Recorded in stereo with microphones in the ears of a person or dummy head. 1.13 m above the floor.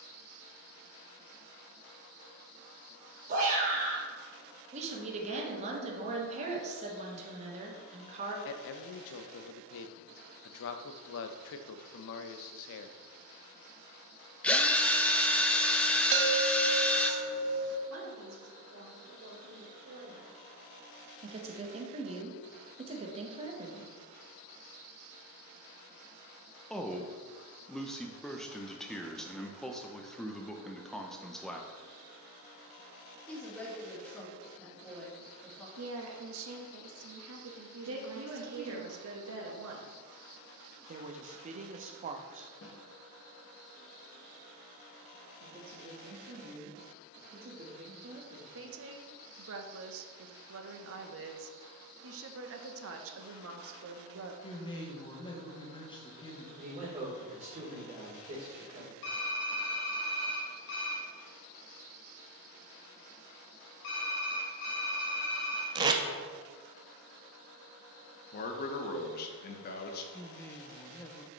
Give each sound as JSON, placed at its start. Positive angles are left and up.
{"t": 3.3, "sound": "a shout", "side_deg": -50, "distance_m": 1.9}
{"t": 4.7, "sound": "a woman speaking", "side_deg": -40, "distance_m": 1.3}
{"t": 8.4, "sound": "a man speaking", "side_deg": 70, "distance_m": 0.6}
{"t": 14.4, "sound": "a drill", "side_deg": 0, "distance_m": 0.7}
{"t": 16.1, "sound": "a chime", "side_deg": -70, "distance_m": 0.8}
{"t": 17.9, "sound": "a woman speaking", "side_deg": -80, "distance_m": 2.5}
{"t": 21.2, "sound": "a woman speaking", "side_deg": -40, "distance_m": 1.2}
{"t": 26.7, "sound": "a man speaking", "side_deg": 5, "distance_m": 0.6}
{"t": 33.3, "sound": "a woman speaking", "side_deg": 5, "distance_m": 1.7}
{"t": 35.8, "sound": "a woman speaking", "side_deg": -80, "distance_m": 1.3}
{"t": 37.9, "sound": "a woman speaking", "side_deg": -80, "distance_m": 1.4}
{"t": 40.9, "sound": "a woman speaking", "side_deg": -30, "distance_m": 0.5}
{"t": 42.6, "sound": "a snare drum", "side_deg": 65, "distance_m": 2.0}
{"t": 45.4, "sound": "a woman speaking", "side_deg": -35, "distance_m": 1.5}
{"t": 48.5, "sound": "a woman speaking", "side_deg": -70, "distance_m": 0.9}
{"t": 54.4, "sound": "a man speaking", "side_deg": 25, "distance_m": 1.2}
{"t": 56.6, "sound": "a man speaking", "side_deg": -35, "distance_m": 3.0}
{"t": 59.0, "sound": "typing on a keyboard", "side_deg": 60, "distance_m": 1.5}
{"t": 65.8, "sound": "tape being pulled", "side_deg": -20, "distance_m": 0.6}
{"t": 68.3, "sound": "a man speaking", "side_deg": 45, "distance_m": 1.0}
{"t": 70.1, "sound": "a man speaking", "side_deg": 15, "distance_m": 0.6}